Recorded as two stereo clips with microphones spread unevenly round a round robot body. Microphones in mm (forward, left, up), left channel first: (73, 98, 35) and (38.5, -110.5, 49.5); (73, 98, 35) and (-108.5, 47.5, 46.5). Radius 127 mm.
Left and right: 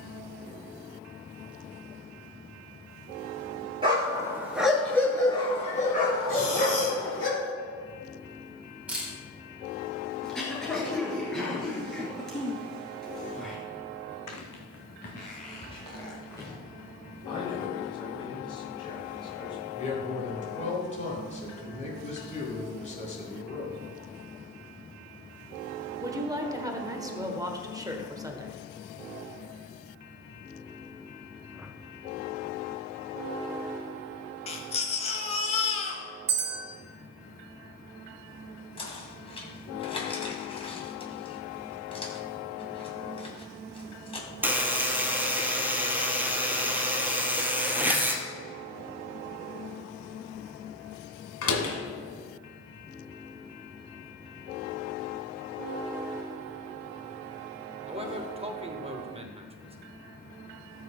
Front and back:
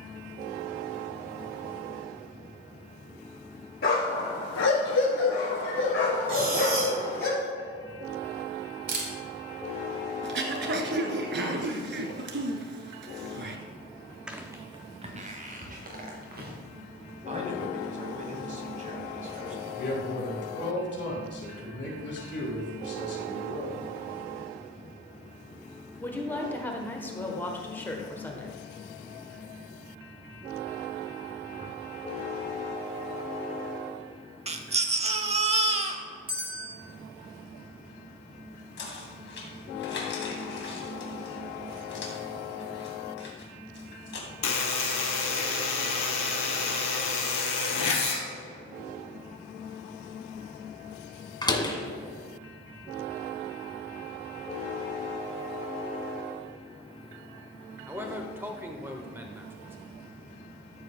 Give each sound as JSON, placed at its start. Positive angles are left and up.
{"t": 3.8, "sound": "a dog barking", "azimuth_deg": -35, "distance_m": 3.5}
{"t": 6.3, "sound": "breathing", "azimuth_deg": 160, "distance_m": 2.5}
{"t": 8.9, "sound": "a camera shutter", "azimuth_deg": 175, "distance_m": 2.0}
{"t": 10.2, "sound": "throat clearing", "azimuth_deg": 170, "distance_m": 1.4}
{"t": 14.3, "sound": "footsteps", "azimuth_deg": 110, "distance_m": 1.3}
{"t": 17.3, "sound": "a man speaking", "azimuth_deg": 150, "distance_m": 2.5}
{"t": 19.8, "sound": "a man speaking", "azimuth_deg": 25, "distance_m": 4.0}
{"t": 26.0, "sound": "a woman speaking", "azimuth_deg": -40, "distance_m": 1.2}
{"t": 31.5, "sound": "a whoosh", "azimuth_deg": 170, "distance_m": 0.7}
{"t": 34.5, "sound": "a baby crying", "azimuth_deg": 140, "distance_m": 1.0}
{"t": 36.3, "sound": "a bell", "azimuth_deg": -95, "distance_m": 1.5}
{"t": 38.8, "sound": "knocking", "azimuth_deg": 20, "distance_m": 2.5}
{"t": 44.4, "sound": "a buzzer", "azimuth_deg": -20, "distance_m": 1.6}
{"t": 51.4, "sound": "a door slam", "azimuth_deg": 85, "distance_m": 2.0}
{"t": 57.9, "sound": "a man speaking", "azimuth_deg": -95, "distance_m": 1.0}